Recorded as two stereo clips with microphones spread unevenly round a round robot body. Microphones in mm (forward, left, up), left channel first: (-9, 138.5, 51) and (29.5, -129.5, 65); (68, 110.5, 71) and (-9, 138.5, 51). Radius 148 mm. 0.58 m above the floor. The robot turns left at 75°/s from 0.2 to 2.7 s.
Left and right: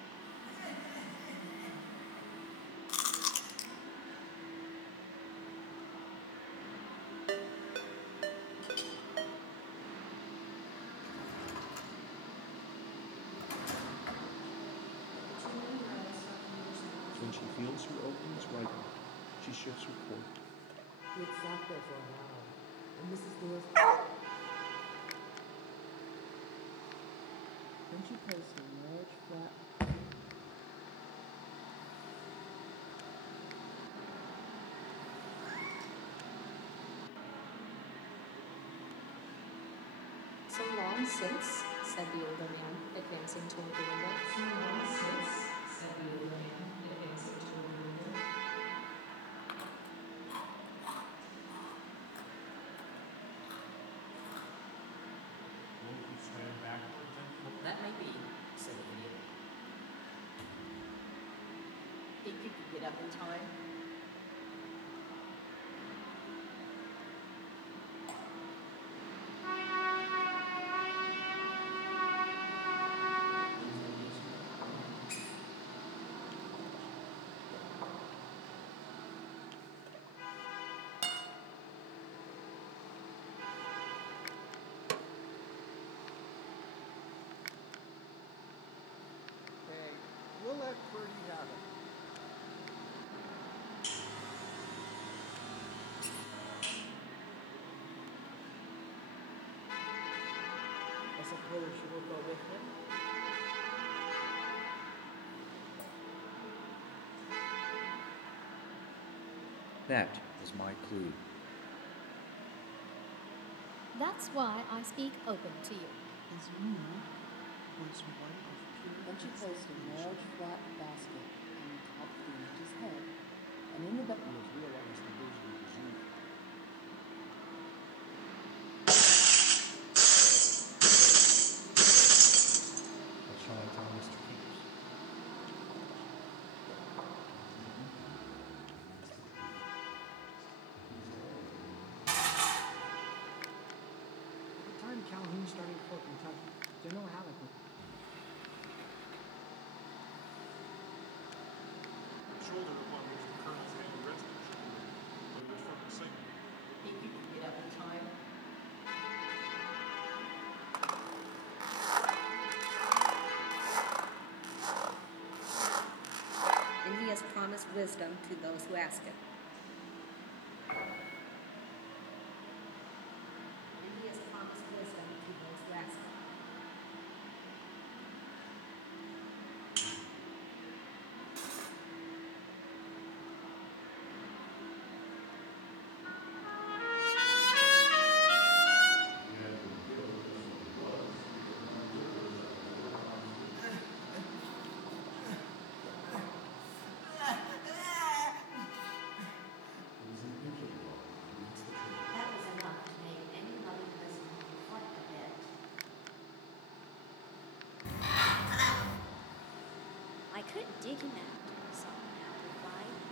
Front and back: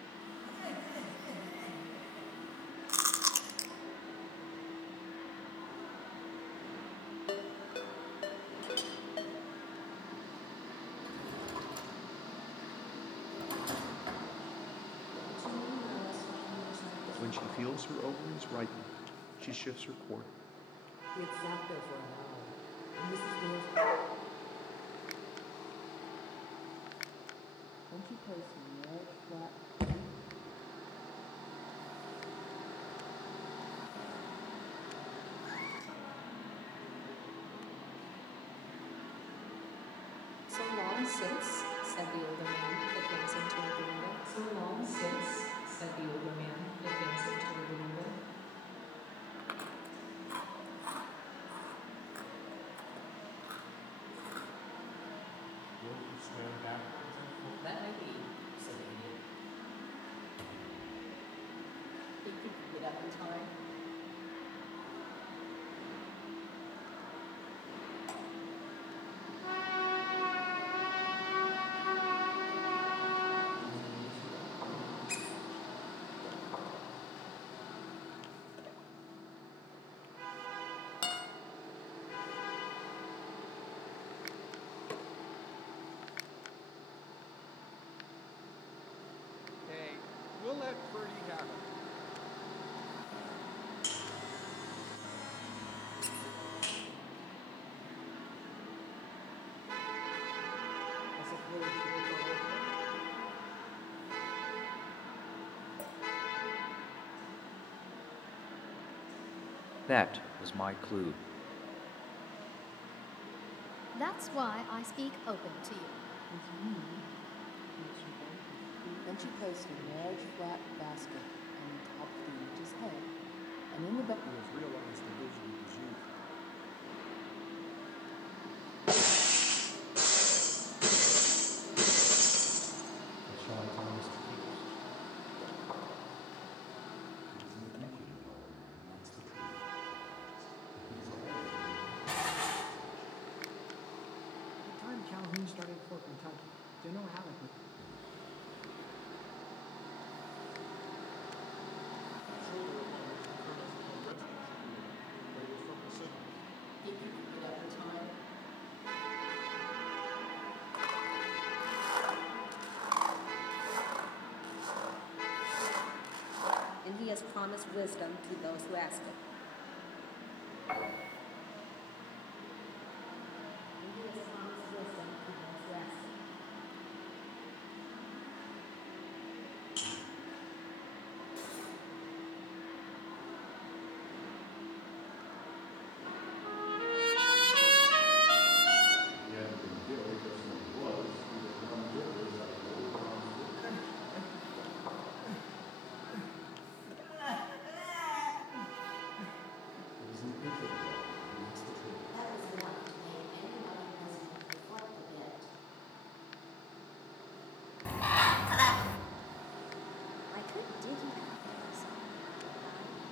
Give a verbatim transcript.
When she feels her ovaries ripen, she shifts her cord. He had sat there for a while, and Missus Doris... Then she placed her large flat... So long since, said the older man, advancing toward the window. So long since, said the older man, advancing toward the window. Wolf stared backwards and forth. That might be, said the idiot. Think you could get up in time? We'll let Bertie have it. I suppose you will go with him. That was my clue. That's why I speak open to you. Is you, Then she placed a large flat basket on the top of the witch's head, and in the bucket was realized the vision was you. What shall I tell Mister Peters? At the time Calhoun started for Kentucky, General Halleck was and he has promised wisdom to those who ask him. And he has promised wisdom to those who ask him. I could dig him out.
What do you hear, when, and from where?
0.4 s laughter: 165° right, 7 m; by 2.3 s 55° left, 7 m
2.9 s chewing: 100° left, 1.3 m
7.3 s a ringtone: 35° right, 0.9 m
8.6 s a clink: 40° left, 3.5 m
11.0 s a drawer: 135° left, 3 m
15.3 s a woman speaking: 15° left, 9 m
17.2 s a man speaking: 80° left, 0.9 m
21.1 s a woman speaking: 20° left, 1.7 m
23.8 s a dog barking: 75° right, 0.9 m
27.9 s a woman speaking: 90° right, 0.9 m
29.8 s a thud: 175° right, 1.1 m
35.4 s a cat meowing: 10° right, 0.8 m
40.5 s a woman speaking: 175° left, 1.9 m
44.2 s a woman speaking: 60° left, 8 m
49.4 s chewing: 95° left, 1.9 m
55.8 s a man speaking: 20° left, 4 m
57.6 s a man speaking: 130° right, 2.5 m
60.4 s a cupboard door: 90° left, 3.5 m
62.2 s a woman speaking: 175° right, 2.5 m
68.1 s dripping: 30° left, 3 m
69.4 s a trumpet: 15° left, 9 m
73.6 s a man speaking: 35° right, 9 m
75.1 s a squeak: 75° left, 6 m
81.0 s a guitar: 15° right, 3 m
84.9 s a snare drum: 100° right, 0.6 m
89.7 s a woman speaking: 150° left, 0.8 m
93.8 s a buzzer: 35° left, 6.5 m
96.0 s a squeak: 25° left, 2 m
101.2 s a woman speaking: 155° right, 2 m
105.8 s a clink: 90° left, 3 m
109.9 s a man speaking: 70° left, 0.8 m
113.9 s a woman speaking: 135° right, 0.7 m
116.3 s a woman speaking: 100° right, 0.9 m
119.1 s a woman speaking: 30° left, 1.3 m
124.2 s a man speaking: 40° left, 1.1 m
128.9 s breaking glass: 120° right, 2 m
133.3 s a man speaking: 165° left, 3.5 m
137.3 s a man speaking: 105° left, 4 m
142.1 s dishes clattering: 110° right, 1.9 m
144.6 s a man speaking: 170° right, 1.2 m
147.6 s a sliding door: 65° right, 4 m
152.4 s a man speaking: 55° right, 2.0 m
156.8 s a woman speaking: 5° left, 5.5 m
160.7 s a zipper: 160° right, 0.6 m
166.8 s a woman speaking: 35° right, 1.1 m
170.7 s a piano: 85° left, 6.5 m
173.8 s a woman speaking: 80° right, 2.5 m
179.8 s a buzzer: 55° right, 4 m
181.4 s cutlery clinking: 55° right, 1.8 m
186.1 s a trumpet: 145° left, 2 m
189.1 s a man speaking: 65° left, 8.5 m
193.6 s crying: 105° right, 2.5 m
200.0 s a man speaking: 15° left, 8.5 m
202.1 s a woman speaking: 5° left, 6.5 m
207.8 s a bird: 50° left, 2 m
210.3 s a woman speaking: 175° right, 1.2 m